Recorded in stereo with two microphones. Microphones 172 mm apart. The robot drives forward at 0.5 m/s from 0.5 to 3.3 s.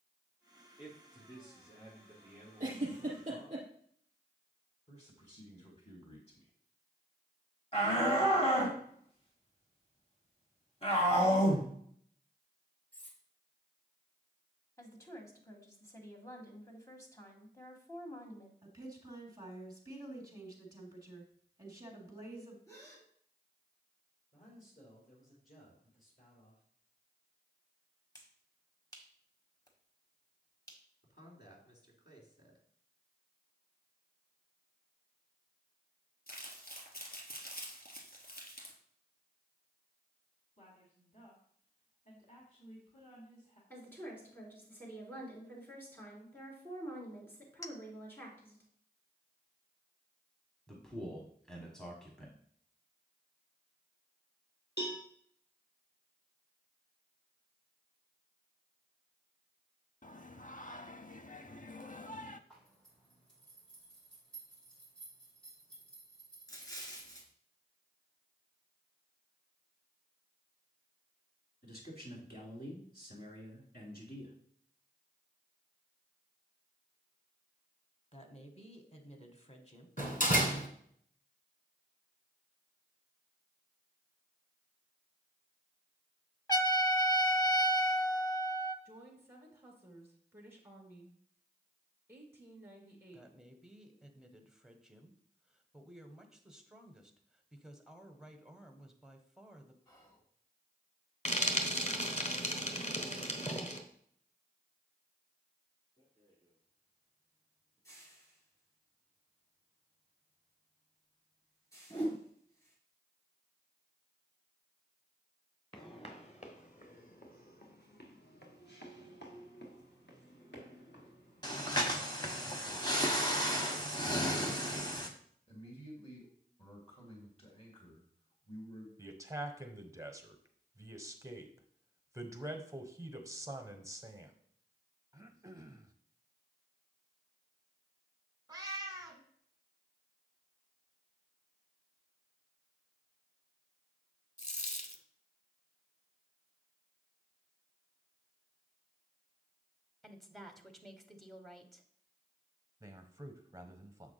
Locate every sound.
0.8 s a man speaking: 30° left (ahead or behind), 3.5 m; by 3.6 s 25° left (ahead or behind), 4.5 m
2.6 s a giggle: 45° right (ahead or behind), 2.5 m; by 3.7 s 40° right (ahead or behind), 3 m
4.9 s a man speaking: 35° left (ahead or behind), 1.7 m
7.7 s a shout: 35° left (ahead or behind), 1.6 m
12.9 s cutlery clinking: 10° left (ahead or behind), 2.5 m
14.8 s a woman speaking: 20° left (ahead or behind), 1.8 m
18.6 s a woman speaking: 20° right (ahead or behind), 2.5 m
22.7 s a gasp: 20° left (ahead or behind), 3 m
24.3 s a man speaking: 60° left (ahead or behind), 5 m
28.1 s a finger snap: 20° left (ahead or behind), 1.5 m
31.0 s a man speaking: 65° left (ahead or behind), 3.5 m
36.3 s crumpling: 60° left (ahead or behind), 2 m
40.6 s a woman speaking: 45° left (ahead or behind), 2.5 m
43.7 s a woman speaking: 10° left (ahead or behind), 4 m
47.6 s a clink: 20° left (ahead or behind), 0.7 m
50.7 s a man speaking: 5° left (ahead or behind), 1.4 m
54.8 s a cowbell: 80° left, 3 m
60.0 s singing: 50° left (ahead or behind), 0.5 m
62.5 s a zipper: 5° left (ahead or behind), 4 m
66.5 s an explosion: 20° left (ahead or behind), 1.7 m
71.6 s a man speaking: 60° left (ahead or behind), 3.5 m
78.1 s a woman speaking: 35° left (ahead or behind), 1.4 m
80.0 s a door slam: 50° left (ahead or behind), 1.6 m
86.5 s a trumpet: 20° left (ahead or behind), 0.8 m
88.8 s a woman speaking: 15° right (ahead or behind), 3 m
93.1 s a woman speaking: 5° right (ahead or behind), 1.1 m
99.8 s whispering: 20° left (ahead or behind), 2 m
101.2 s frying: 40° left (ahead or behind), 1.3 m
106.0 s a rattle: 20° left (ahead or behind), 4.5 m
111.9 s a whoosh: 35° left (ahead or behind), 3 m
115.7 s footsteps: 25° left (ahead or behind), 1.5 m; by 121.7 s 85° left, 4 m
121.4 s breathing: 25° left (ahead or behind), 1.2 m
125.5 s a man speaking: 35° left (ahead or behind), 1.8 m
129.0 s a man speaking: 20° right (ahead or behind), 1.1 m
135.1 s throat clearing: 20° right (ahead or behind), 0.7 m
138.5 s a cat meowing: 25° right (ahead or behind), 1.1 m
144.4 s a dropped coin: 45° left (ahead or behind), 0.7 m
150.0 s a woman speaking: centre (ahead or behind), 1.0 m
152.8 s a man speaking: 20° right (ahead or behind), 1.0 m